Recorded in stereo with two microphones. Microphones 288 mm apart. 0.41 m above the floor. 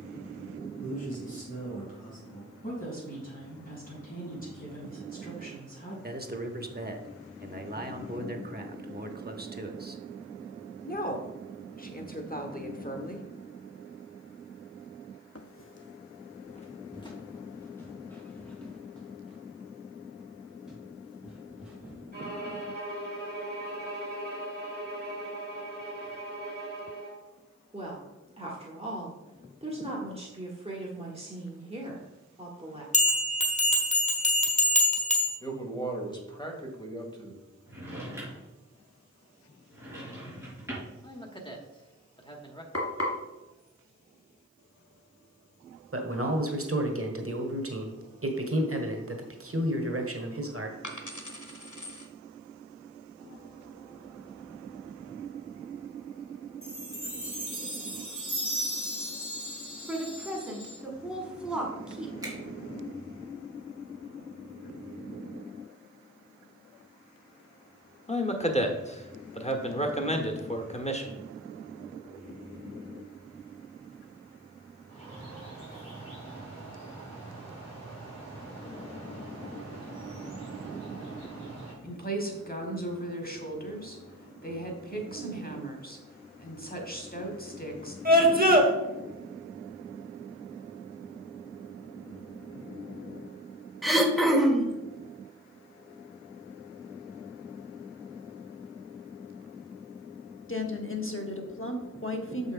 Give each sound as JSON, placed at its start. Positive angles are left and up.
{"t": 0.8, "sound": "a man speaking", "side_deg": 25, "distance_m": 3.0}
{"t": 2.6, "sound": "a woman speaking", "side_deg": 30, "distance_m": 4.0}
{"t": 6.0, "sound": "a man speaking", "side_deg": -35, "distance_m": 0.9}
{"t": 10.8, "sound": "a woman speaking", "side_deg": 30, "distance_m": 0.9}
{"t": 15.3, "sound": "footsteps", "side_deg": 55, "distance_m": 0.8}
{"t": 22.1, "sound": "a violin", "side_deg": -35, "distance_m": 3.0}
{"t": 27.7, "sound": "a woman speaking", "side_deg": -20, "distance_m": 1.4}
{"t": 32.9, "sound": "a bell", "side_deg": 25, "distance_m": 1.4}
{"t": 35.4, "sound": "a man speaking", "side_deg": 15, "distance_m": 1.7}
{"t": 37.7, "sound": "a drawer", "side_deg": -10, "distance_m": 4.5}
{"t": 41.0, "sound": "a man speaking", "side_deg": 15, "distance_m": 1.2}
{"t": 42.7, "sound": "frying", "side_deg": 55, "distance_m": 1.7}
{"t": 45.9, "sound": "a man speaking", "side_deg": -50, "distance_m": 1.2}
{"t": 50.8, "sound": "a dropped coin", "side_deg": 80, "distance_m": 1.3}
{"t": 56.6, "sound": "a chime", "side_deg": 70, "distance_m": 2.0}
{"t": 59.9, "sound": "a woman speaking", "side_deg": -5, "distance_m": 1.4}
{"t": 62.2, "sound": "a finger snap", "side_deg": -10, "distance_m": 3.0}
{"t": 68.1, "sound": "a man speaking", "side_deg": 20, "distance_m": 0.9}
{"t": 74.9, "sound": "a bird", "side_deg": 20, "distance_m": 3.5}
{"t": 81.8, "sound": "a woman speaking", "side_deg": 30, "distance_m": 1.4}
{"t": 88.0, "sound": "a scream", "side_deg": -30, "distance_m": 1.2}
{"t": 93.8, "sound": "throat clearing", "side_deg": 0, "distance_m": 1.2}
{"t": 100.5, "sound": "a woman speaking", "side_deg": 45, "distance_m": 1.1}